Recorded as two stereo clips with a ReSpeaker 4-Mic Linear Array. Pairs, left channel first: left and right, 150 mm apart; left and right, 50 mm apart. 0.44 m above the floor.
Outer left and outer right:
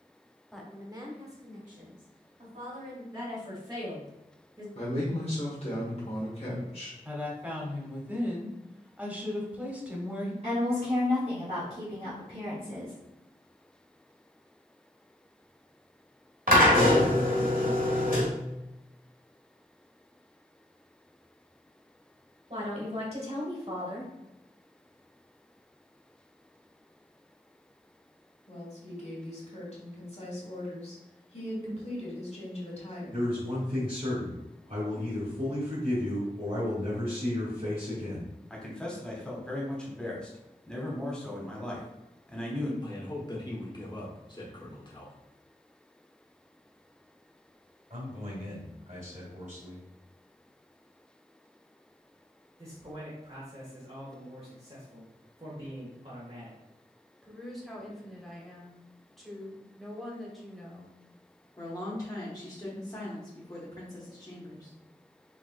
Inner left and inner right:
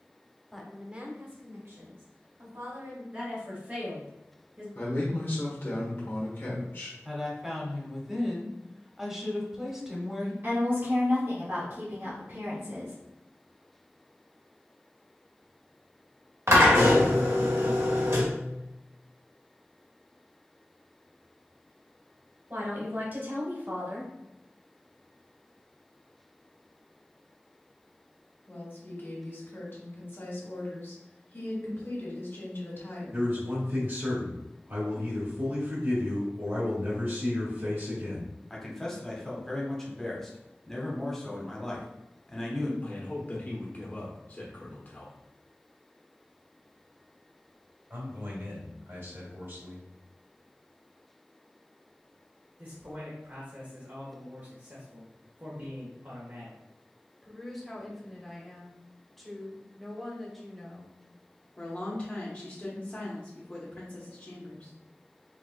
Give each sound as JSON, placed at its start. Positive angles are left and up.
{"t": 0.5, "sound": "a woman speaking", "side_deg": 5, "distance_m": 0.9}
{"t": 3.1, "sound": "a woman speaking", "side_deg": -30, "distance_m": 1.8}
{"t": 4.8, "sound": "a man speaking", "side_deg": 45, "distance_m": 1.2}
{"t": 7.0, "sound": "a woman speaking", "side_deg": -10, "distance_m": 0.9}
{"t": 10.4, "sound": "a woman speaking", "side_deg": -55, "distance_m": 2.0}
{"t": 16.5, "sound": "a drill", "side_deg": -70, "distance_m": 1.4}
{"t": 22.5, "sound": "a woman speaking", "side_deg": -45, "distance_m": 1.4}
{"t": 28.5, "sound": "a woman speaking", "side_deg": 45, "distance_m": 1.5}
{"t": 33.1, "sound": "a man speaking", "side_deg": -50, "distance_m": 2.0}
{"t": 38.5, "sound": "a man speaking", "side_deg": 5, "distance_m": 1.1}
{"t": 42.8, "sound": "a man speaking", "side_deg": 30, "distance_m": 0.9}
{"t": 47.9, "sound": "a man speaking", "side_deg": -55, "distance_m": 2.0}
{"t": 52.6, "sound": "a man speaking", "side_deg": -40, "distance_m": 1.1}
{"t": 57.2, "sound": "a woman speaking", "side_deg": 0, "distance_m": 1.0}
{"t": 61.6, "sound": "a woman speaking", "side_deg": 25, "distance_m": 1.1}